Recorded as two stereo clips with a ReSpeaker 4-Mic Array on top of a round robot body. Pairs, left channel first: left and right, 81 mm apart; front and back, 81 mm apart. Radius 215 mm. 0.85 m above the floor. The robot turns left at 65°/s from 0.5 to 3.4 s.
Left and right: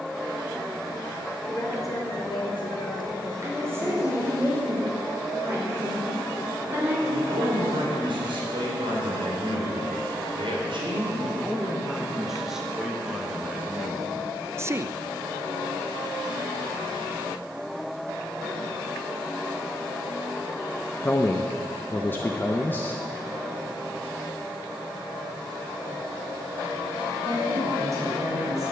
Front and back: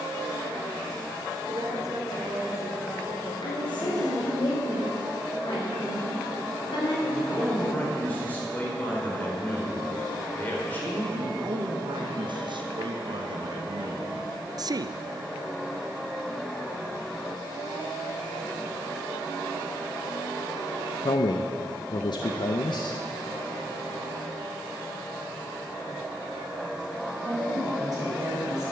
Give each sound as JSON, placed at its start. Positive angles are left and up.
{"t": 1.5, "sound": "a woman speaking", "azimuth_deg": 160, "distance_m": 2.5}
{"t": 3.4, "sound": "a woman speaking", "azimuth_deg": -30, "distance_m": 4.5}
{"t": 7.0, "sound": "a man speaking", "azimuth_deg": -70, "distance_m": 4.0}
{"t": 11.1, "sound": "a man speaking", "azimuth_deg": -175, "distance_m": 1.9}
{"t": 14.6, "sound": "a man speaking", "azimuth_deg": -145, "distance_m": 0.6}
{"t": 21.0, "sound": "a man speaking", "azimuth_deg": 25, "distance_m": 0.8}
{"t": 27.2, "sound": "a woman speaking", "azimuth_deg": -140, "distance_m": 5.0}